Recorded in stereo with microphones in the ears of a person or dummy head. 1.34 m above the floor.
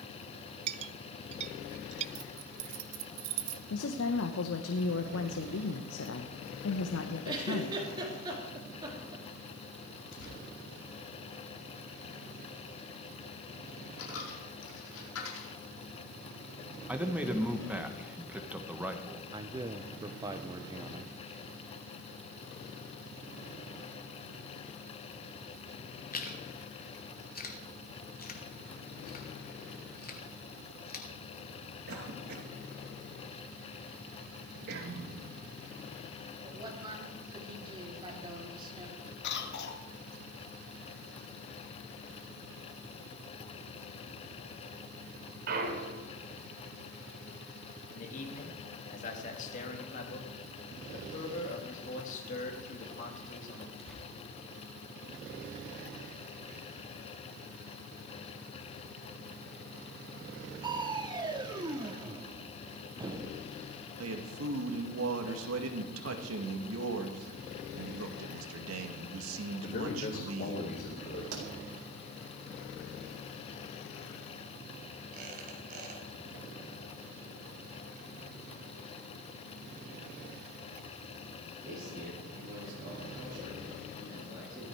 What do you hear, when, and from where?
0.7 s a clink: 40° right (ahead or behind), 0.7 m
2.1 s keys jangling: 55° right (ahead or behind), 1.1 m
3.7 s a woman speaking: 70° left (ahead or behind), 1.2 m
7.2 s a giggle: 30° right (ahead or behind), 3.5 m
10.1 s tearing paper: 70° left (ahead or behind), 5.5 m
14.0 s a dropped coin: 70° left (ahead or behind), 5 m
16.9 s a man speaking: 5° right (ahead or behind), 1.4 m
19.3 s a man speaking: 25° right (ahead or behind), 0.7 m
26.1 s chewing: 50° left (ahead or behind), 1.4 m
31.9 s a cough: 65° right (ahead or behind), 2 m
36.4 s a woman speaking: 30° right (ahead or behind), 4 m
39.2 s a cough: 55° left (ahead or behind), 1.7 m
45.5 s a clunk: 55° right (ahead or behind), 2.5 m
47.9 s a man speaking: 40° left (ahead or behind), 3 m
53.8 s tearing paper: 5° left (ahead or behind), 5 m
60.6 s crushing: 20° right (ahead or behind), 0.9 m
64.0 s a man speaking: 75° right (ahead or behind), 2 m
69.6 s a man speaking: 50° left (ahead or behind), 2.5 m
71.3 s a pop: 85° right, 4.5 m
75.1 s a squeak: 55° right (ahead or behind), 4 m
81.6 s a man speaking: 25° right (ahead or behind), 9 m